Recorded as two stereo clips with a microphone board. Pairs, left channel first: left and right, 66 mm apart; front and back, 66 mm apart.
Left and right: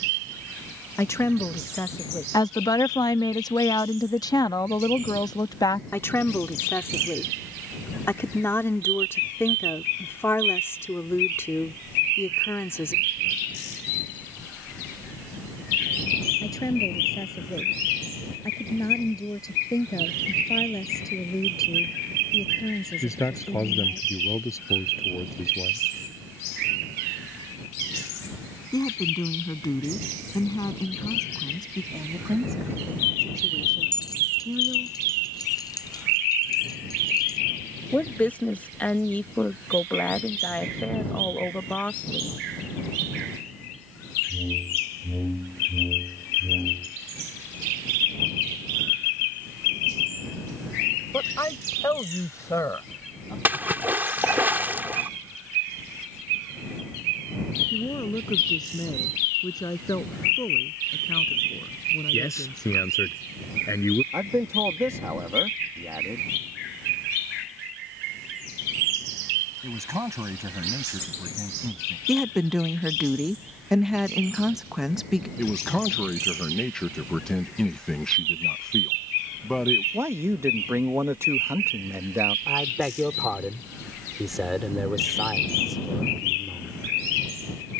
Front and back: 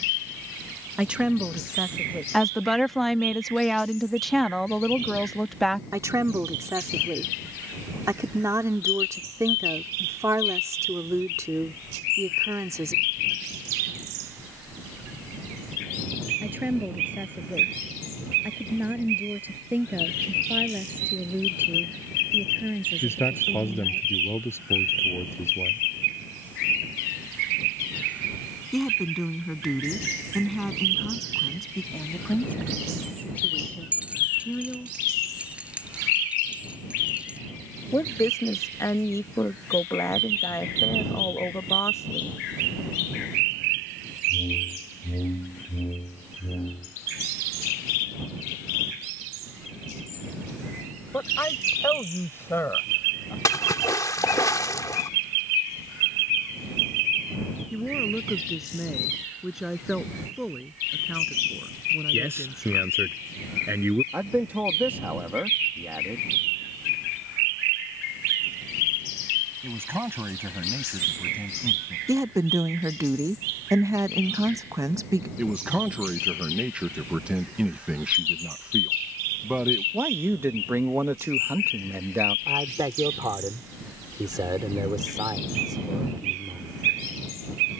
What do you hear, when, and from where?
1.0 s a woman speaking: 115° left
2.3 s a woman speaking: 85° left
5.9 s a woman speaking: 140° left
16.4 s a woman speaking: 120° left
23.0 s a man speaking: 50° left
28.7 s a woman speaking: 90° left
31.9 s a woman speaking: 65° right
33.9 s keys jangling: 110° left
37.9 s a woman speaking: 30° left
44.3 s a whoosh: 5° left
51.1 s a woman speaking: 55° left
53.5 s a splash: 30° right
57.7 s a woman speaking: 95° left
62.1 s a man speaking: 130° left
64.1 s a man speaking: 125° right
69.6 s a man speaking: 125° right
72.1 s a woman speaking: 170° right
75.4 s a man speaking: 150° left
79.9 s a man speaking: 130° right
82.5 s a man speaking: 175° right